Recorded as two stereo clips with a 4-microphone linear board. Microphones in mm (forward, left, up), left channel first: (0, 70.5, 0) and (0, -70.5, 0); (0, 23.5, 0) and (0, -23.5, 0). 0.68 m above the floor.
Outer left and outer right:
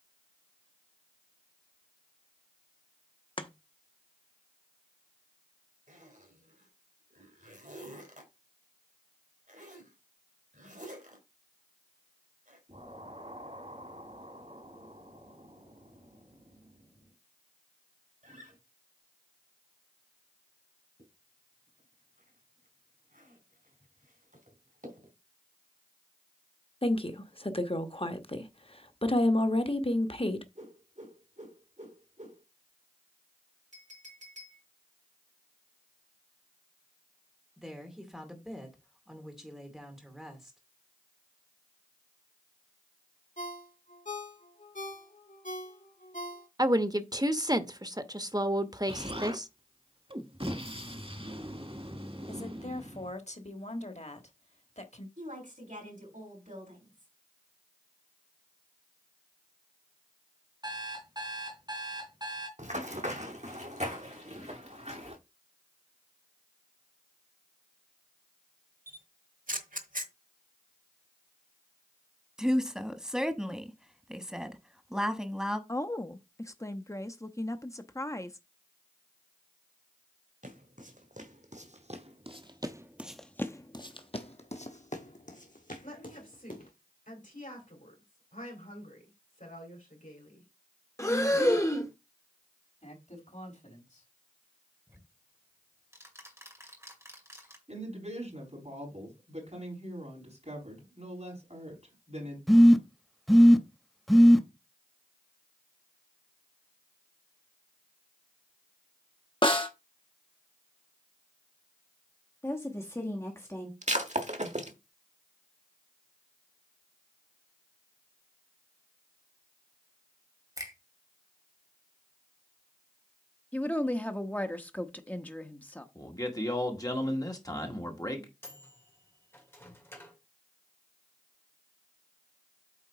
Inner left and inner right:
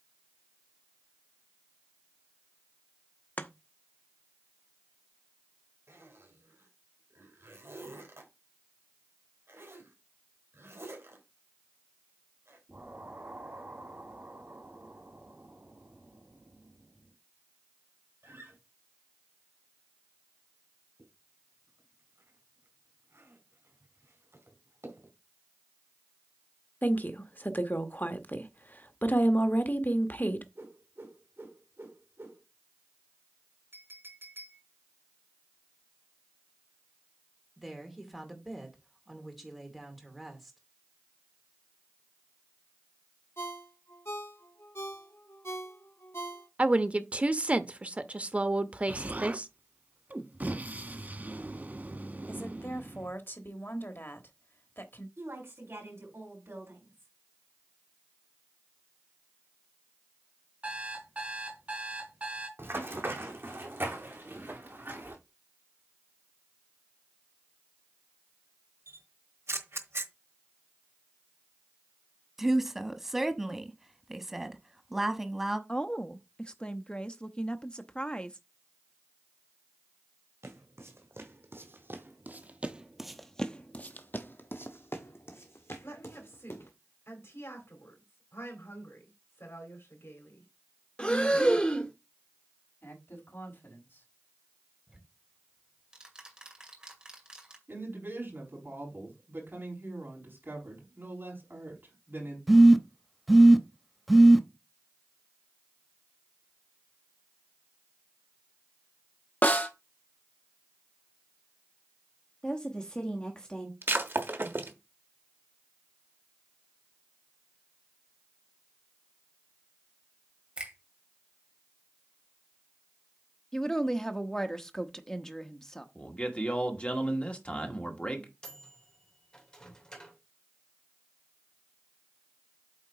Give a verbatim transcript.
Thank you, said the girl quietly, but I am already being paid. There he found a bed on which he lay down to rest. I wouldn't give two cents for such a slow old place as this. Is it therefore to be wondered at that can he likes to get into old buildings? Do so, certainly, they said, laughing loud. Oh, exclaimed Grace, looking up in surprise. Let me have soup and tea afterwards. I am hungry, said Alyosha gaily. Act of confidence. In the division of the baubles, the cunning Huron discovered no less art than in... Those of the city next day. He would only have a wider scope to injure himself. We'll get the old gentleman this time, or break...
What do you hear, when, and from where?
3.4 s chopping: 40° left (ahead or behind), 0.8 m
5.9 s a zipper: 65° right (ahead or behind), 3.5 m
12.7 s an explosion: 50° right (ahead or behind), 5.5 m
18.2 s a guitar: 65° right (ahead or behind), 4 m
21.0 s a zipper: 75° right (ahead or behind), 3.5 m
26.8 s a woman speaking: 40° left (ahead or behind), 0.8 m
30.6 s a whoosh: 60° right (ahead or behind), 2.5 m
33.7 s a clink: 60° right (ahead or behind), 4.5 m
37.6 s a woman speaking: centre (ahead or behind), 2.5 m
43.4 s a ringtone: 65° left (ahead or behind), 1.3 m
46.6 s a woman speaking: 25° right (ahead or behind), 0.7 m
48.9 s an explosion: 40° right (ahead or behind), 0.9 m
52.3 s a woman speaking: 55° left (ahead or behind), 1.2 m
55.2 s a woman speaking: 65° right (ahead or behind), 4 m
60.6 s an alarm clock: 30° right (ahead or behind), 3.5 m
62.6 s running footsteps: 60° right (ahead or behind), 2 m; by 65.2 s 50° right (ahead or behind), 4.5 m
68.9 s a camera shutter: 70° right (ahead or behind), 1.1 m
72.4 s a woman speaking: 5° right (ahead or behind), 0.8 m
75.7 s a woman speaking: 20° left (ahead or behind), 0.5 m
80.4 s footsteps: 70° right (ahead or behind), 2 m; by 86.7 s 75° left (ahead or behind), 2.5 m
85.8 s a woman speaking: 70° left (ahead or behind), 3 m
91.0 s breathing: 20° left (ahead or behind), 1.1 m
92.8 s a man speaking: 55° left (ahead or behind), 4 m
94.9 s ticking: 20° right (ahead or behind), 2.5 m
97.7 s a woman speaking: 50° right (ahead or behind), 4.5 m
102.5 s a phone buzzing: centre (ahead or behind), 0.8 m
109.4 s a snare drum: 40° left (ahead or behind), 1.4 m
112.4 s a woman speaking: 20° left (ahead or behind), 1.3 m
113.8 s breaking glass: 55° right (ahead or behind), 1.2 m
120.6 s a finger snap: 25° right (ahead or behind), 2 m
123.5 s a woman speaking: 10° left (ahead or behind), 0.9 m
126.0 s a man speaking: 25° left (ahead or behind), 1.9 m
128.4 s a microwave: 15° left (ahead or behind), 2 m